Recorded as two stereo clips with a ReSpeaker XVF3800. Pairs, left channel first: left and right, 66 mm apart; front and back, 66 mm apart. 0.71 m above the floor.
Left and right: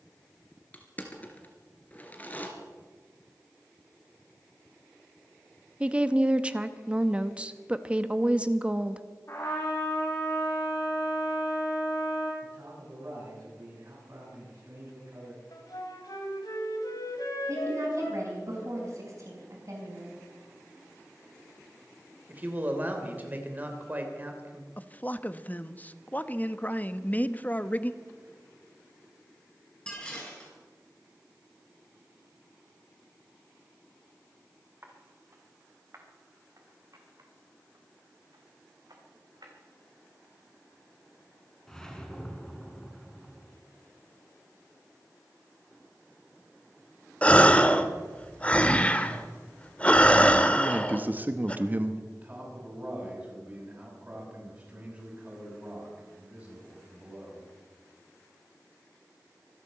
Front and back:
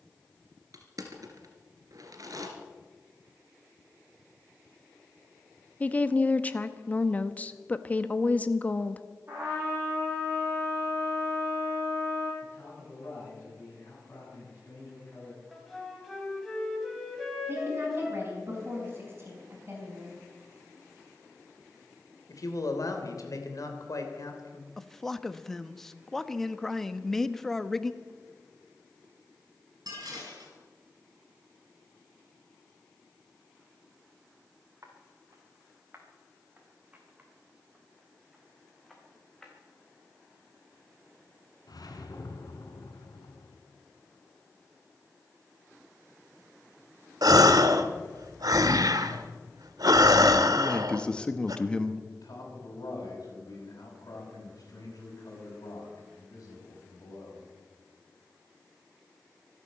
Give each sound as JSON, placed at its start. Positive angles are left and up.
{"t": 0.7, "sound": "crushing", "azimuth_deg": 155, "distance_m": 2.0}
{"t": 5.8, "sound": "a woman speaking", "azimuth_deg": -35, "distance_m": 0.8}
{"t": 9.3, "sound": "a trumpet", "azimuth_deg": 130, "distance_m": 7.0}
{"t": 12.4, "sound": "a man speaking", "azimuth_deg": -60, "distance_m": 7.5}
{"t": 15.5, "sound": "a flute", "azimuth_deg": 90, "distance_m": 3.0}
{"t": 17.5, "sound": "a woman speaking", "azimuth_deg": -120, "distance_m": 4.5}
{"t": 22.3, "sound": "a man speaking", "azimuth_deg": -30, "distance_m": 3.0}
{"t": 24.8, "sound": "a man speaking", "azimuth_deg": 75, "distance_m": 0.6}
{"t": 29.9, "sound": "dishes clattering", "azimuth_deg": 165, "distance_m": 6.0}
{"t": 34.8, "sound": "footsteps", "azimuth_deg": -145, "distance_m": 3.0}
{"t": 41.7, "sound": "a whoosh", "azimuth_deg": 10, "distance_m": 2.0}
{"t": 47.2, "sound": "a gasp", "azimuth_deg": 160, "distance_m": 0.9}
{"t": 50.6, "sound": "a man speaking", "azimuth_deg": -60, "distance_m": 0.9}
{"t": 52.1, "sound": "a man speaking", "azimuth_deg": -30, "distance_m": 5.5}